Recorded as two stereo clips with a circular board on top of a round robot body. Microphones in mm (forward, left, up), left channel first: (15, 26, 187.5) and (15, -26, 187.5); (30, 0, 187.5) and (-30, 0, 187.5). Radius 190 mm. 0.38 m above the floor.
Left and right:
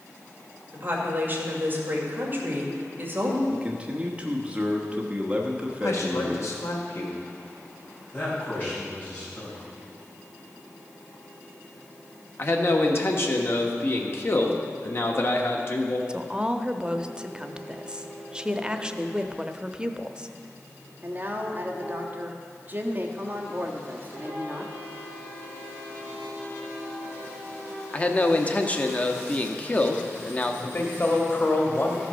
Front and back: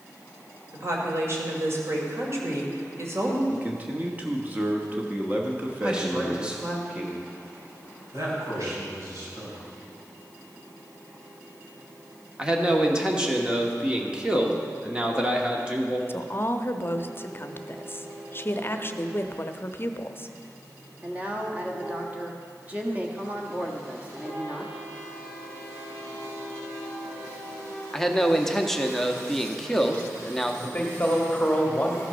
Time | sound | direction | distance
0.7 | a woman speaking | 140° right | 2.5 m
3.5 | a man speaking | 140° right | 1.2 m
5.8 | a man speaking | 105° left | 2 m
8.1 | a man speaking | 150° left | 4.5 m
12.4 | a man speaking | 105° left | 1.4 m
16.1 | a woman speaking | 25° right | 0.9 m
21.0 | a man speaking | 125° right | 1.5 m
27.9 | a man speaking | 75° left | 1.1 m
30.6 | a man speaking | 60° left | 1.8 m